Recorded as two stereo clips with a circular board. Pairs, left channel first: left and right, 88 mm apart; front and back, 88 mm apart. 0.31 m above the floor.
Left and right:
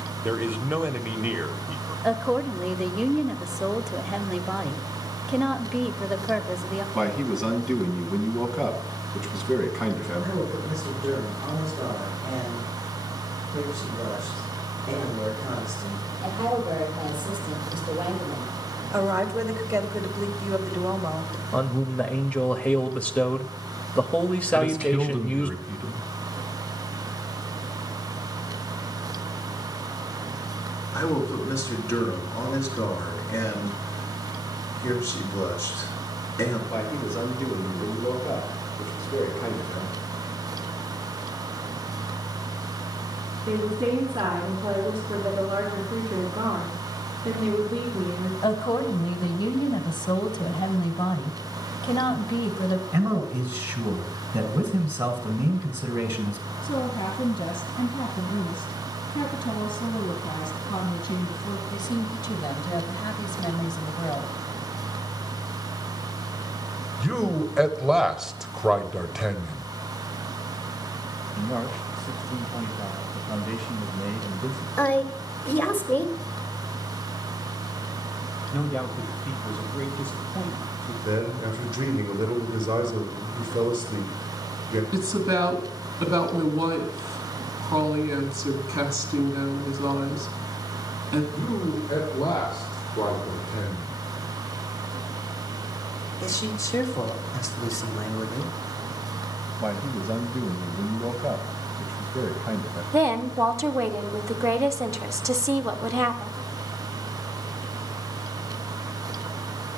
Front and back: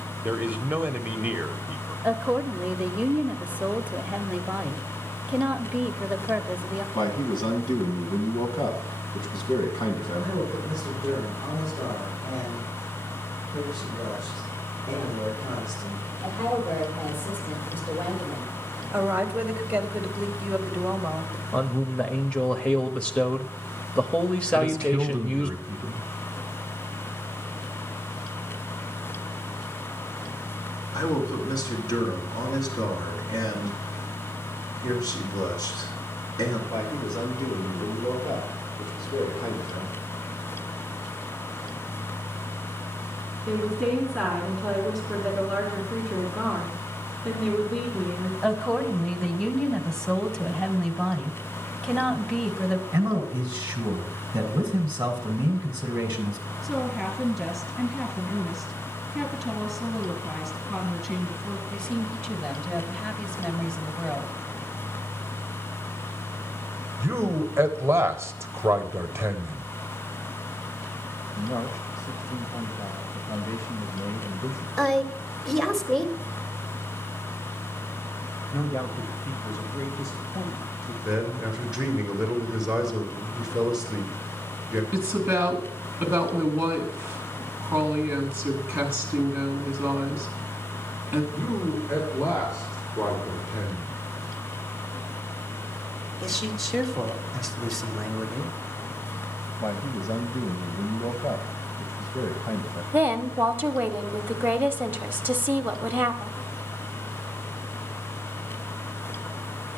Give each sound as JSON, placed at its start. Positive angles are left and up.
{"t": 0.2, "sound": "a man speaking", "azimuth_deg": -135, "distance_m": 1.0}
{"t": 2.0, "sound": "a woman speaking", "azimuth_deg": -160, "distance_m": 0.9}
{"t": 7.0, "sound": "a man speaking", "azimuth_deg": -5, "distance_m": 2.5}
{"t": 10.2, "sound": "a man speaking", "azimuth_deg": -45, "distance_m": 7.0}
{"t": 16.2, "sound": "a woman speaking", "azimuth_deg": -65, "distance_m": 6.5}
{"t": 18.9, "sound": "a woman speaking", "azimuth_deg": -125, "distance_m": 1.5}
{"t": 21.5, "sound": "a man speaking", "azimuth_deg": 45, "distance_m": 0.9}
{"t": 24.6, "sound": "a man speaking", "azimuth_deg": -155, "distance_m": 1.5}
{"t": 30.9, "sound": "a man speaking", "azimuth_deg": 30, "distance_m": 4.5}
{"t": 36.7, "sound": "a man speaking", "azimuth_deg": 25, "distance_m": 5.5}
{"t": 43.5, "sound": "a woman speaking", "azimuth_deg": -85, "distance_m": 3.5}
{"t": 48.4, "sound": "a woman speaking", "azimuth_deg": 80, "distance_m": 1.8}
{"t": 52.9, "sound": "a man speaking", "azimuth_deg": -120, "distance_m": 2.0}
{"t": 56.6, "sound": "a woman speaking", "azimuth_deg": 90, "distance_m": 2.5}
{"t": 61.7, "sound": "a woman speaking", "azimuth_deg": 80, "distance_m": 2.0}
{"t": 67.0, "sound": "a man speaking", "azimuth_deg": -170, "distance_m": 1.1}
{"t": 71.3, "sound": "a man speaking", "azimuth_deg": 0, "distance_m": 1.3}
{"t": 74.8, "sound": "a woman speaking", "azimuth_deg": 80, "distance_m": 1.5}
{"t": 78.5, "sound": "a man speaking", "azimuth_deg": 25, "distance_m": 1.4}
{"t": 81.0, "sound": "a man speaking", "azimuth_deg": -100, "distance_m": 4.0}
{"t": 84.9, "sound": "a woman speaking", "azimuth_deg": -115, "distance_m": 3.0}
{"t": 91.3, "sound": "a man speaking", "azimuth_deg": 50, "distance_m": 5.0}
{"t": 96.2, "sound": "a man speaking", "azimuth_deg": 85, "distance_m": 1.1}
{"t": 99.6, "sound": "a man speaking", "azimuth_deg": -35, "distance_m": 1.3}
{"t": 102.9, "sound": "a woman speaking", "azimuth_deg": -125, "distance_m": 1.2}